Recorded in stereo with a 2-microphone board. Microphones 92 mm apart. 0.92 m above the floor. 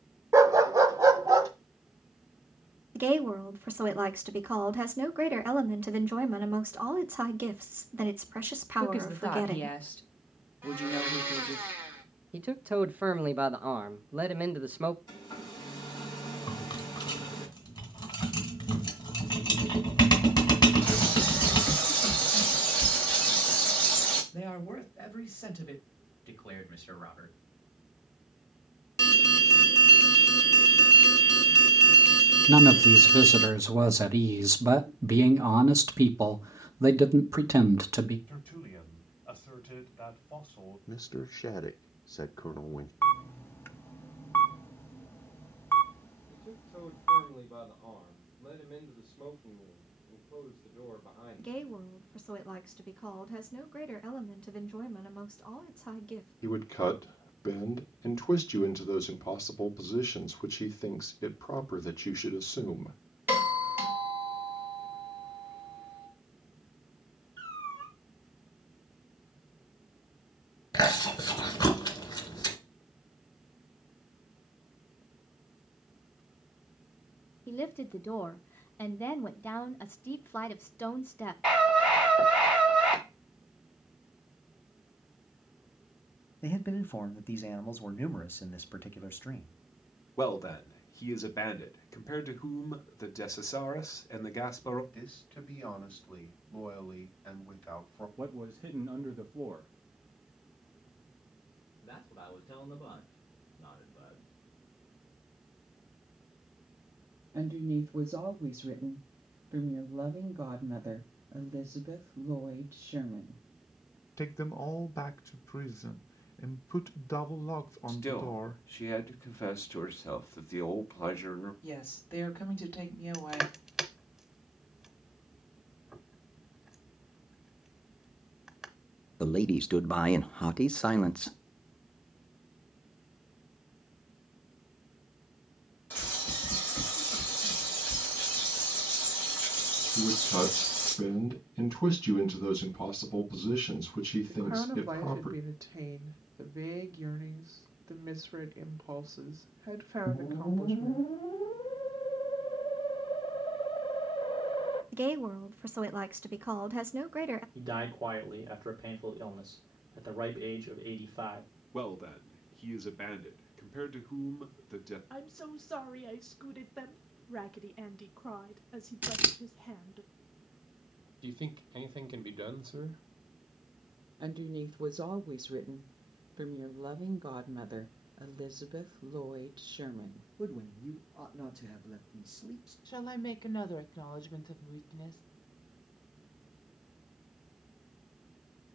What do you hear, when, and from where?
0.3 s a dog barking: 30° right (ahead or behind), 0.7 m; by 1.5 s 35° right (ahead or behind), 1.7 m
3.0 s a woman speaking: 20° right (ahead or behind), 0.9 m
8.8 s a woman speaking: 20° left (ahead or behind), 1.3 m
10.6 s a blender: 25° right (ahead or behind), 1.6 m
12.3 s a man speaking: 20° right (ahead or behind), 0.7 m
15.1 s a hair dryer: 40° left (ahead or behind), 5.5 m
16.5 s a rattle: 50° left (ahead or behind), 1.9 m
20.8 s a bird: 15° left (ahead or behind), 3 m
24.3 s a man speaking: 30° left (ahead or behind), 4.5 m
29.0 s an alarm: 35° left (ahead or behind), 1.2 m
32.5 s a man speaking: 35° right (ahead or behind), 1.0 m
38.3 s a man speaking: 20° left (ahead or behind), 4.5 m
40.9 s a man speaking: 45° left (ahead or behind), 0.6 m
43.0 s a camera shutter: 25° left (ahead or behind), 0.7 m
46.3 s a man speaking: 5° left (ahead or behind), 2.5 m
51.4 s a woman speaking: 10° left (ahead or behind), 0.9 m
56.4 s a man speaking: 35° left (ahead or behind), 1.6 m
63.3 s a doorbell: 20° right (ahead or behind), 2.5 m
67.4 s a cat meowing: 30° left (ahead or behind), 5.5 m
70.7 s chewing: 45° left (ahead or behind), 1.9 m
77.5 s a woman speaking: 20° left (ahead or behind), 0.8 m
81.4 s a scream: 10° left (ahead or behind), 3 m
86.4 s a man speaking: 25° left (ahead or behind), 0.9 m
90.2 s a man speaking: 35° left (ahead or behind), 1.3 m
94.9 s a man speaking: 20° left (ahead or behind), 4.5 m
98.2 s a man speaking: 25° right (ahead or behind), 1.0 m
101.8 s a man speaking: 35° left (ahead or behind), 3 m
107.3 s a woman speaking: 30° right (ahead or behind), 1.3 m
114.2 s a man speaking: 30° left (ahead or behind), 0.8 m
117.9 s a man speaking: 30° left (ahead or behind), 1.7 m
121.6 s a woman speaking: 25° left (ahead or behind), 3.5 m
123.1 s crushing: 5° right (ahead or behind), 1.0 m
129.2 s a man speaking: 10° left (ahead or behind), 0.6 m
135.9 s a bird: 20° left (ahead or behind), 3.5 m
139.9 s a man speaking: 40° left (ahead or behind), 5.5 m
144.3 s a woman speaking: 35° right (ahead or behind), 1.4 m
150.1 s a whoosh: 75° left (ahead or behind), 0.8 m
154.9 s a woman speaking: 25° right (ahead or behind), 0.7 m
157.6 s a man speaking: 50° right (ahead or behind), 1.6 m
161.7 s a man speaking: centre (ahead or behind), 1.6 m
165.1 s a woman speaking: 5° left (ahead or behind), 1.0 m
169.0 s scissors: 20° right (ahead or behind), 0.6 m
171.2 s a man speaking: 60° right (ahead or behind), 1.4 m
174.2 s a woman speaking: 55° right (ahead or behind), 1.0 m
180.4 s a man speaking: 5° right (ahead or behind), 1.3 m
182.8 s a woman speaking: 50° left (ahead or behind), 1.0 m